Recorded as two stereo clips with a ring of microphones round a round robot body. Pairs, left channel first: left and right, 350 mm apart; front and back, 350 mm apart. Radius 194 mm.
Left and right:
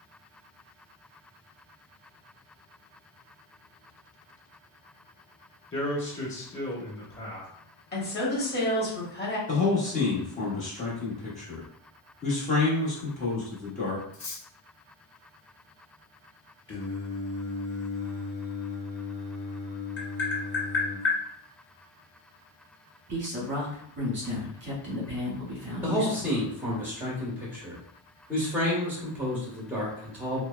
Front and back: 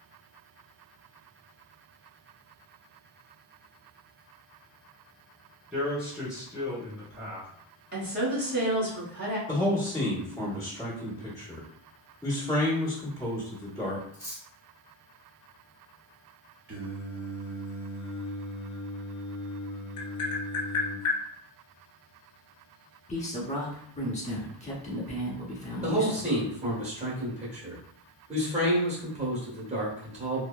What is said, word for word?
Darrow stood still in the path. And so the sails were cut out. The whole scene formed a striking picture, whose frame was composed of the dark piece of rock, brimstone, kept in the pan will be found. The whole scene formed a striking picture, whose frame was composed of the dark and tall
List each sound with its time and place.
5.7 s a man speaking: 95° left, 1.2 m
7.9 s a woman speaking: 135° left, 1.3 m
9.5 s a man speaking: 70° left, 1.0 m
14.1 s cutlery clinking: 85° left, 1.3 m
16.7 s singing: 135° left, 0.9 m
20.0 s tapping: 55° left, 1.0 m
23.1 s a man speaking: 60° right, 1.0 m
25.8 s a man speaking: 165° right, 1.0 m